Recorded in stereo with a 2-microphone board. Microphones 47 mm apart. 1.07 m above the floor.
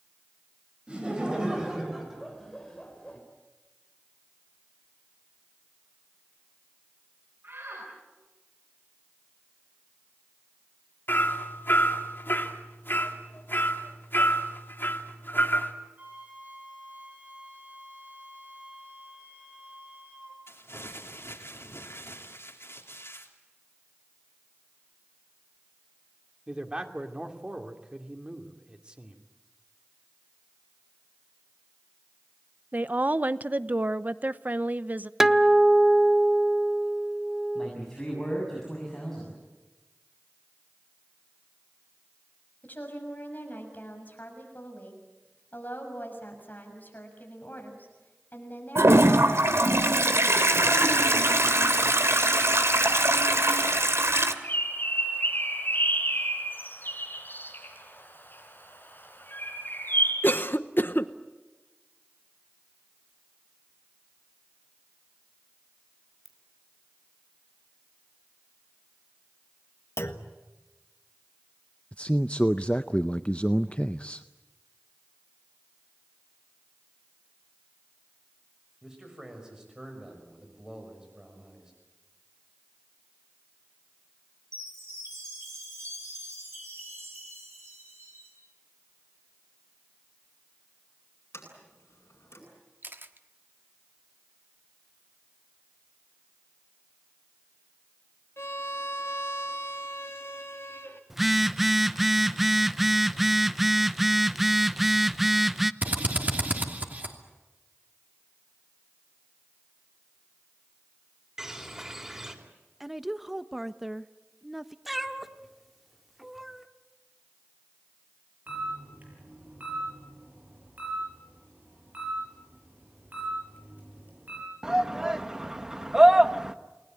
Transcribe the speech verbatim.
Neither backward nor forward could he move, it seemed. They all went to the door with their friendly visit. Might be three words or twenty thousand. The children were in their nightgowns, hardly full awake. A low voice outside was heard giving orders, and then there was... It seemed so exactly like his own case. Mister Francis turned on him with a glow in his brown eyes. And I do hope, Arthur, nothing...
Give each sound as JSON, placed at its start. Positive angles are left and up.
{"t": 0.9, "sound": "laughter", "side_deg": -25, "distance_m": 4.5}
{"t": 7.4, "sound": "a shout", "side_deg": -60, "distance_m": 10.0}
{"t": 11.1, "sound": "hammering", "side_deg": 50, "distance_m": 2.0}
{"t": 16.0, "sound": "a flute", "side_deg": -35, "distance_m": 7.0}
{"t": 20.5, "sound": "crumpling", "side_deg": 75, "distance_m": 3.0}
{"t": 26.5, "sound": "a man speaking", "side_deg": -20, "distance_m": 2.5}
{"t": 32.7, "sound": "a woman speaking", "side_deg": -40, "distance_m": 0.8}
{"t": 35.2, "sound": "a guitar", "side_deg": -10, "distance_m": 0.7}
{"t": 37.5, "sound": "a man speaking", "side_deg": 10, "distance_m": 7.5}
{"t": 42.6, "sound": "a woman speaking", "side_deg": 40, "distance_m": 6.5}
{"t": 48.8, "sound": "a toilet flushing", "side_deg": -75, "distance_m": 1.9}
{"t": 54.4, "sound": "a bird", "side_deg": 45, "distance_m": 5.0}
{"t": 60.2, "sound": "a cough", "side_deg": 50, "distance_m": 0.9}
{"t": 66.2, "sound": "a ringtone", "side_deg": -5, "distance_m": 4.0}
{"t": 70.0, "sound": "a clunk", "side_deg": 70, "distance_m": 1.5}
{"t": 71.9, "sound": "a man speaking", "side_deg": 30, "distance_m": 0.5}
{"t": 78.8, "sound": "a man speaking", "side_deg": -15, "distance_m": 6.0}
{"t": 84.5, "sound": "a chime", "side_deg": -80, "distance_m": 10.0}
{"t": 91.3, "sound": "a sliding door", "side_deg": 70, "distance_m": 9.5}
{"t": 92.8, "sound": "a camera shutter", "side_deg": -50, "distance_m": 1.2}
{"t": 98.4, "sound": "a violin", "side_deg": 75, "distance_m": 2.5}
{"t": 101.1, "sound": "a phone buzzing", "side_deg": -5, "distance_m": 0.6}
{"t": 105.8, "sound": "a drill", "side_deg": -40, "distance_m": 3.0}
{"t": 111.4, "sound": "a bird", "side_deg": -15, "distance_m": 3.5}
{"t": 112.8, "sound": "a woman speaking", "side_deg": -5, "distance_m": 0.9}
{"t": 114.8, "sound": "a cat meowing", "side_deg": 0, "distance_m": 1.2}
{"t": 118.5, "sound": "a camera shutter", "side_deg": -40, "distance_m": 8.5}
{"t": 124.6, "sound": "a shout", "side_deg": -15, "distance_m": 1.3}